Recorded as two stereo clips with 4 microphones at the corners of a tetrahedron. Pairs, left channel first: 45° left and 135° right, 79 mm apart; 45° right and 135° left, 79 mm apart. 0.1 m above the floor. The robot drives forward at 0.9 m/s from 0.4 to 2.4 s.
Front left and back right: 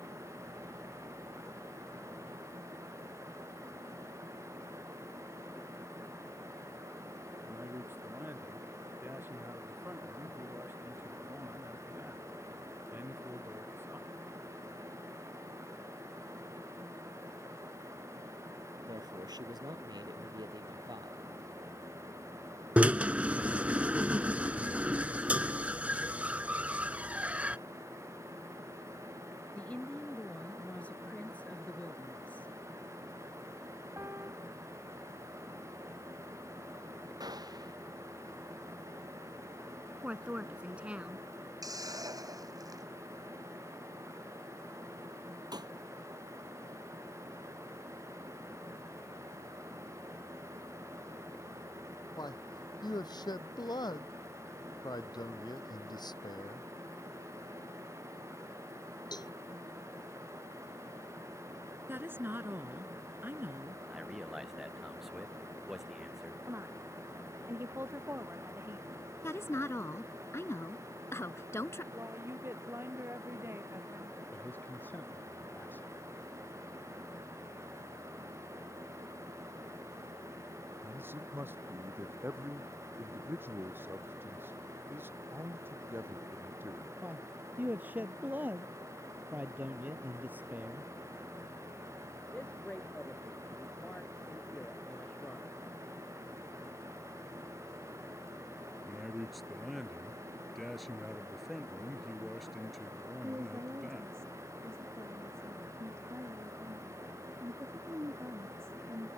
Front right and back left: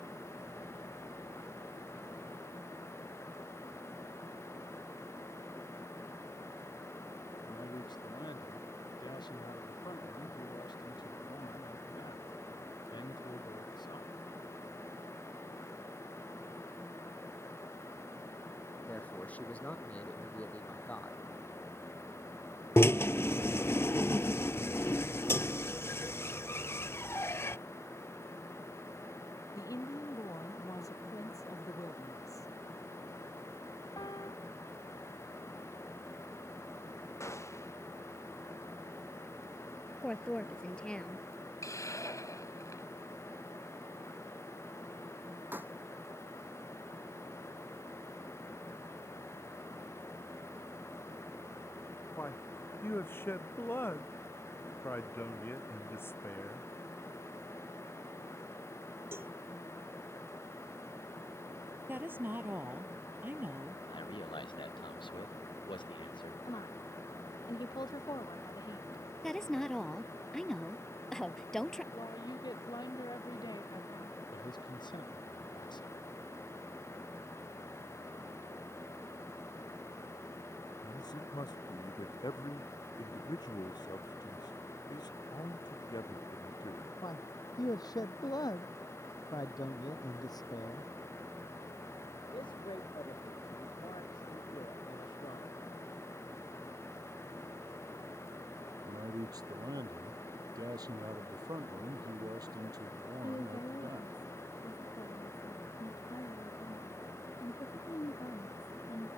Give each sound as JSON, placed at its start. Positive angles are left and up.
{"t": 7.5, "sound": "a man speaking", "azimuth_deg": -70}
{"t": 18.8, "sound": "a man speaking", "azimuth_deg": -115}
{"t": 22.8, "sound": "a drill", "azimuth_deg": -70}
{"t": 29.5, "sound": "a woman speaking", "azimuth_deg": -25}
{"t": 34.0, "sound": "a piano", "azimuth_deg": -75}
{"t": 37.2, "sound": "a gunshot", "azimuth_deg": -100}
{"t": 40.0, "sound": "a woman speaking", "azimuth_deg": -95}
{"t": 41.6, "sound": "a hiss", "azimuth_deg": -95}
{"t": 45.5, "sound": "a pop", "azimuth_deg": -160}
{"t": 52.2, "sound": "a man speaking", "azimuth_deg": 15}
{"t": 59.1, "sound": "a cowbell", "azimuth_deg": 75}
{"t": 61.9, "sound": "a woman speaking", "azimuth_deg": 180}
{"t": 63.9, "sound": "a man speaking", "azimuth_deg": -50}
{"t": 66.5, "sound": "a woman speaking", "azimuth_deg": -75}
{"t": 69.2, "sound": "a woman speaking", "azimuth_deg": 35}
{"t": 71.9, "sound": "a woman speaking", "azimuth_deg": -75}
{"t": 74.3, "sound": "a man speaking", "azimuth_deg": -20}
{"t": 80.8, "sound": "a man speaking", "azimuth_deg": -75}
{"t": 87.0, "sound": "a man speaking", "azimuth_deg": -70}
{"t": 92.3, "sound": "a man speaking", "azimuth_deg": -30}
{"t": 98.8, "sound": "a man speaking", "azimuth_deg": 135}
{"t": 103.2, "sound": "a woman speaking", "azimuth_deg": -75}